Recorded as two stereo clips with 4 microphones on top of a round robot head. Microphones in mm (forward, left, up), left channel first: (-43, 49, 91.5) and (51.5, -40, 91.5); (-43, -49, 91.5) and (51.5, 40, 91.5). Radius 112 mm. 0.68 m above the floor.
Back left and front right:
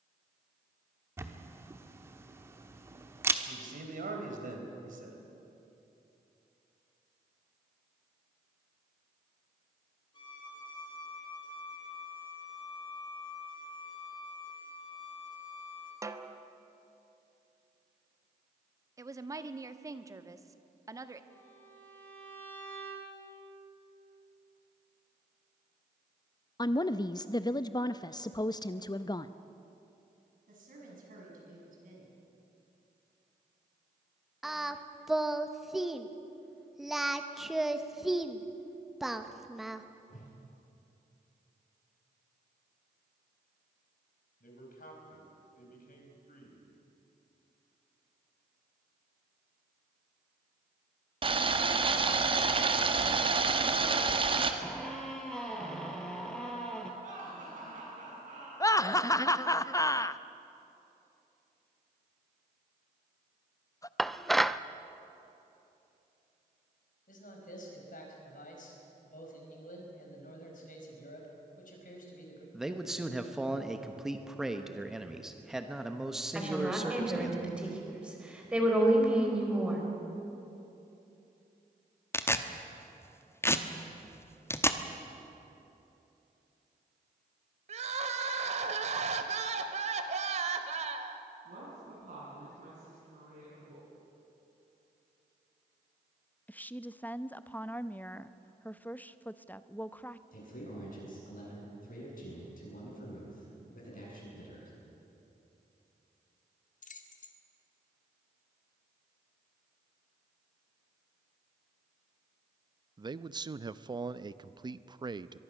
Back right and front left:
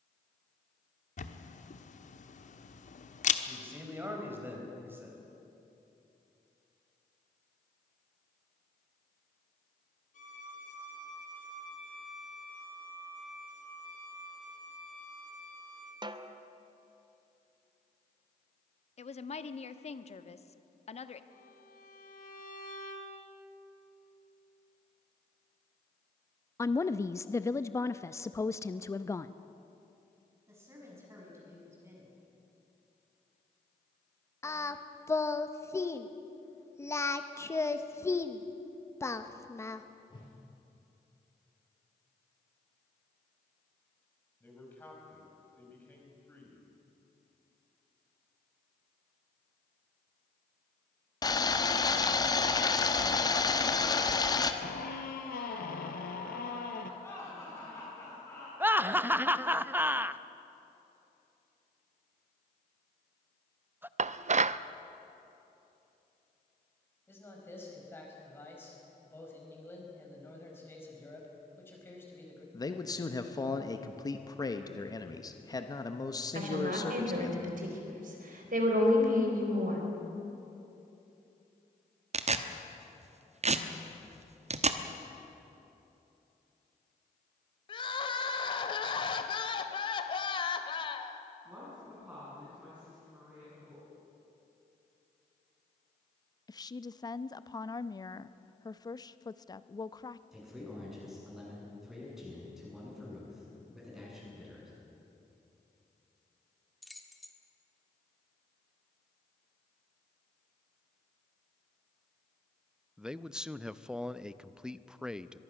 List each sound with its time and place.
1.2 s a camera shutter: 115° right, 1.2 m
3.5 s a man speaking: 30° right, 4 m
10.1 s a violin: 165° right, 5.5 m
16.0 s a snare drum: 10° left, 1.0 m
19.0 s a woman speaking: 105° right, 1.1 m
21.3 s a violin: 145° right, 4 m
26.6 s a woman speaking: 170° left, 0.6 m
30.5 s a woman speaking: 25° right, 6 m
34.4 s singing: 130° right, 1.2 m
40.1 s a whoosh: 165° left, 5.5 m
44.4 s a man speaking: 145° left, 5.5 m
51.2 s boiling: 85° right, 1.5 m
54.6 s a squeak: 140° right, 2.5 m
57.0 s laughter: 65° right, 7.5 m
58.6 s laughter: 105° left, 0.7 m
64.0 s dishes clattering: 50° left, 0.6 m
67.1 s a man speaking: 150° left, 5 m
72.5 s a man speaking: 130° right, 1.3 m
76.3 s a woman speaking: 40° left, 4.5 m
82.1 s tearing paper: 65° left, 1.1 m
87.7 s crying: 85° right, 1.1 m
91.5 s a woman speaking: 35° right, 6.5 m
96.5 s a woman speaking: 160° right, 0.7 m
100.3 s a man speaking: 130° left, 9 m
106.8 s keys jangling: 135° left, 1.6 m
113.0 s a man speaking: 35° right, 0.7 m